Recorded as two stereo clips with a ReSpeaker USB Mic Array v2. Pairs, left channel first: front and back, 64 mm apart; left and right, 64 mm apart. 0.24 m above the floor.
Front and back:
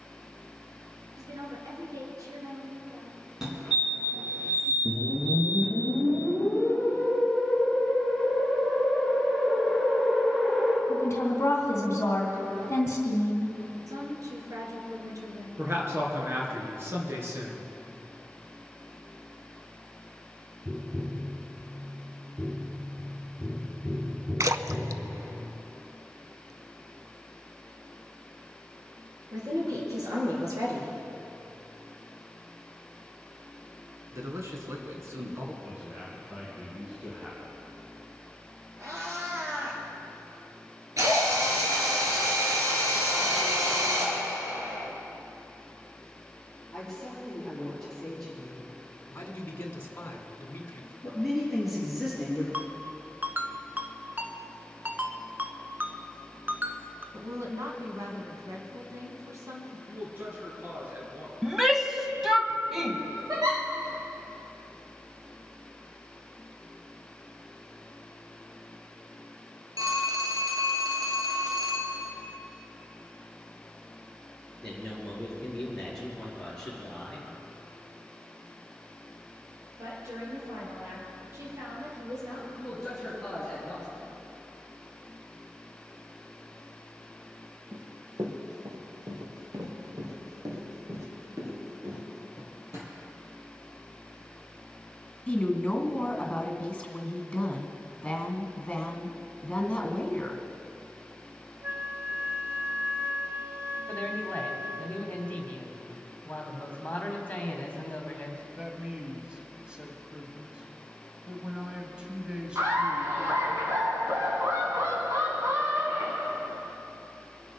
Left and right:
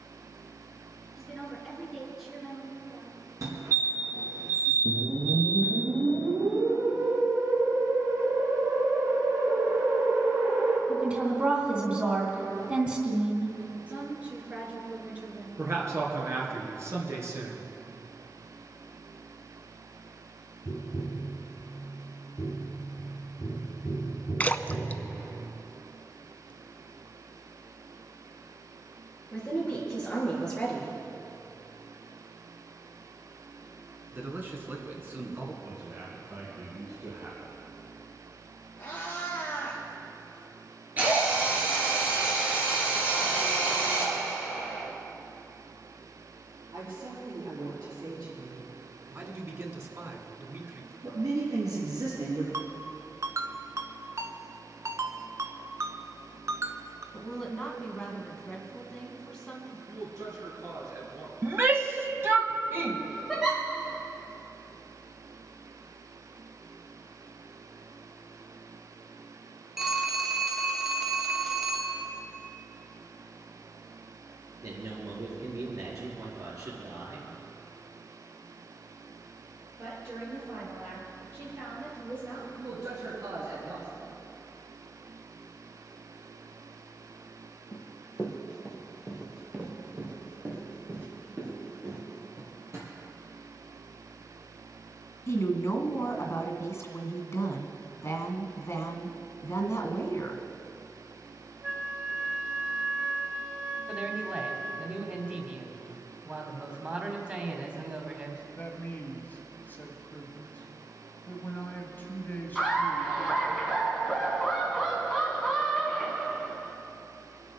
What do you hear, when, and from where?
1.2 s a woman speaking: 175° right, 3.5 m
3.4 s a fire alarm: 100° right, 4 m
4.8 s a whoosh: 95° right, 3.5 m
10.9 s a woman speaking: 40° right, 2 m
13.9 s a woman speaking: 155° right, 3.5 m
15.6 s a man speaking: 130° right, 3 m
20.6 s tapping: 105° left, 2.0 m
24.4 s a splash: 155° left, 0.5 m
29.3 s a woman speaking: 165° left, 5 m
34.1 s a man speaking: 145° right, 2.5 m
35.6 s a man speaking: 115° right, 3 m
38.8 s a cat meowing: 150° left, 4 m
41.0 s a drill: 155° right, 4.5 m
46.7 s a woman speaking: 80° right, 5 m
49.1 s a man speaking: 50° right, 1.9 m
51.0 s a man speaking: 95° right, 4 m
52.5 s a ringtone: 120° right, 1.2 m
57.1 s a woman speaking: 170° left, 2 m
59.9 s a man speaking: 125° right, 4.5 m
61.4 s a shout: 95° right, 1.3 m
63.3 s a giggle: 175° right, 6 m
69.8 s a phone ringing: 175° right, 2 m
74.6 s a man speaking: 80° right, 5 m
79.8 s a woman speaking: 140° right, 6 m
82.6 s a man speaking: 80° right, 3.5 m
87.7 s running footsteps: 145° left, 3 m; by 92.3 s 140° right, 7 m
92.4 s a drawer: 135° right, 3.5 m
95.3 s a woman speaking: 70° left, 1.7 m
101.6 s a flute: 160° right, 1.0 m
103.9 s a man speaking: 40° right, 1.8 m
108.6 s a man speaking: 120° left, 1.4 m
112.5 s laughter: 175° right, 2.5 m